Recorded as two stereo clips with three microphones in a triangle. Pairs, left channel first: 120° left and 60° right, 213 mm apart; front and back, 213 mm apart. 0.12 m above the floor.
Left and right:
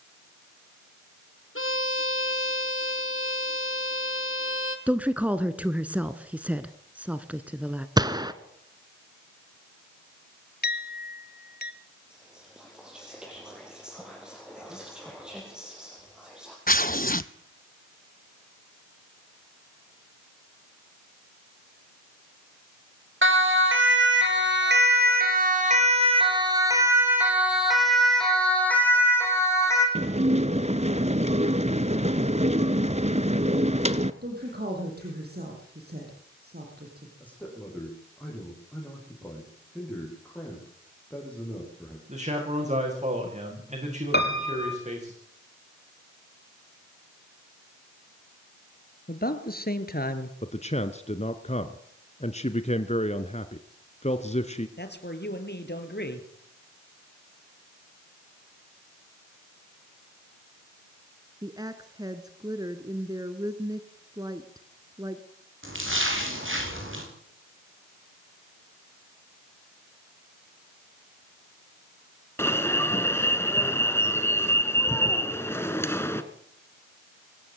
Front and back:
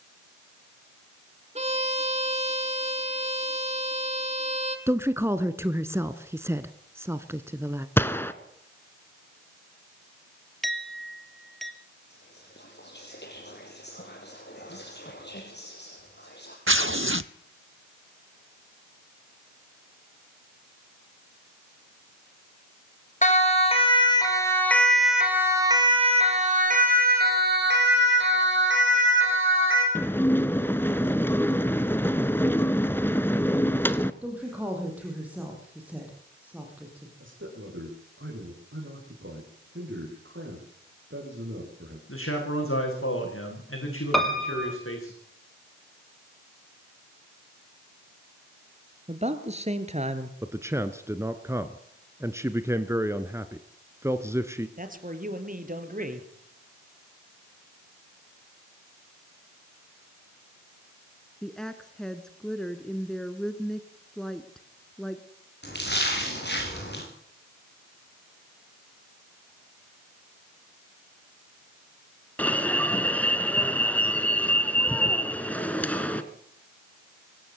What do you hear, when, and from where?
1.6 s a violin: 120° left, 2 m
4.9 s a woman speaking: 130° right, 1.1 m
8.0 s a gunshot: 55° right, 1.1 m
10.6 s a clink: 90° left, 1.3 m
12.1 s whispering: 25° left, 3.5 m
16.7 s tearing paper: 165° left, 0.6 m
23.2 s a siren: 55° right, 4 m; by 29.9 s 165° right, 6.5 m
29.9 s dishes clattering: 70° right, 0.9 m
34.2 s a woman speaking: 95° right, 5 m
37.2 s a man speaking: 155° right, 7.5 m
42.1 s a man speaking: 5° right, 9 m
44.1 s a piano: 90° left, 4.5 m
49.1 s a man speaking: 135° left, 1.9 m
50.4 s a man speaking: 115° left, 1.2 m
54.8 s a man speaking: 140° left, 3 m
61.4 s a woman speaking: 80° right, 1.4 m
65.6 s a splash: 40° right, 9 m
72.4 s an alarm: 70° left, 1.8 m